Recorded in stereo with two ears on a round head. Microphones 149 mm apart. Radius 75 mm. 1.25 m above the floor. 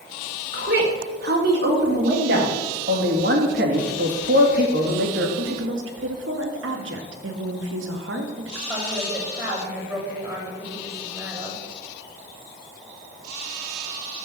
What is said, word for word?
Quick, help me open the window. Only one penny for those poor people who make their music the most pitiful and abject. It will infuse a heart and possibly get stabbed in your broken arm and you denial.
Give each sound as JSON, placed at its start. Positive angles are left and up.
{"t": 0.5, "sound": "a woman speaking", "side_deg": -70, "distance_m": 3.5}
{"t": 2.9, "sound": "a man speaking", "side_deg": -60, "distance_m": 2.5}
{"t": 5.4, "sound": "a woman speaking", "side_deg": -85, "distance_m": 2.0}
{"t": 8.7, "sound": "a woman speaking", "side_deg": -15, "distance_m": 6.5}